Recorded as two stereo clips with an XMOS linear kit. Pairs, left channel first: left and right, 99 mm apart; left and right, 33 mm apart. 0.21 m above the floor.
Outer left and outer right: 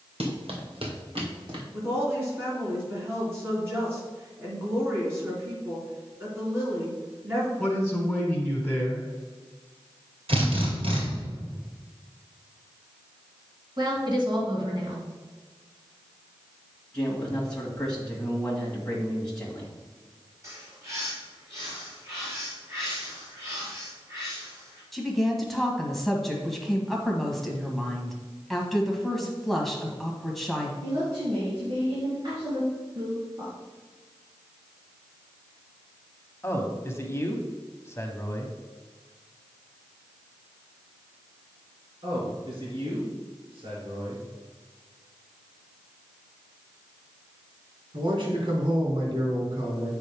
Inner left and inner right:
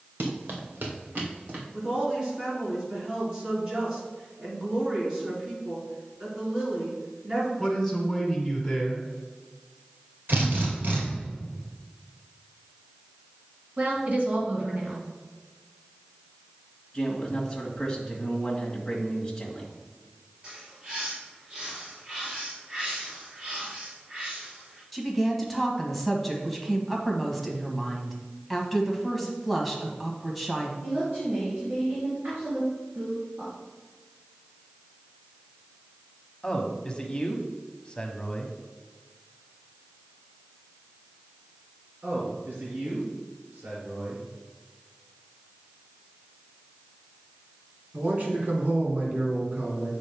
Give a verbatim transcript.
With all these families beheld so just and glorious her people, that the Lily never... What is awaiting you there? Well, it is all over now. Janet was not the sort of person to whom one had to bring news gently. She began to talk on the subject which came uppermost in her mind, after the first flush of awkward shyness. He looked to me to be in an absolute blue funk. "Oh, is it you?" said Roy. "Oh, is it you?" said Roy. "I want you to come home, my dear old comrade.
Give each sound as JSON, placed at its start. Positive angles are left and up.
{"t": 0.2, "sound": "running footsteps", "side_deg": -80, "distance_m": 2.0}
{"t": 1.7, "sound": "a woman speaking", "side_deg": -25, "distance_m": 3.5}
{"t": 7.6, "sound": "a man speaking", "side_deg": 5, "distance_m": 1.3}
{"t": 10.3, "sound": "a drill", "side_deg": -65, "distance_m": 2.5}
{"t": 13.8, "sound": "a woman speaking", "side_deg": -50, "distance_m": 2.0}
{"t": 16.9, "sound": "a man speaking", "side_deg": 10, "distance_m": 1.8}
{"t": 20.4, "sound": "a bird", "side_deg": -30, "distance_m": 3.5}
{"t": 24.9, "sound": "a woman speaking", "side_deg": 0, "distance_m": 1.3}
{"t": 30.8, "sound": "a woman speaking", "side_deg": -45, "distance_m": 3.0}
{"t": 36.4, "sound": "a man speaking", "side_deg": 25, "distance_m": 1.0}
{"t": 42.0, "sound": "a man speaking", "side_deg": -55, "distance_m": 3.0}
{"t": 47.9, "sound": "a man speaking", "side_deg": -50, "distance_m": 2.5}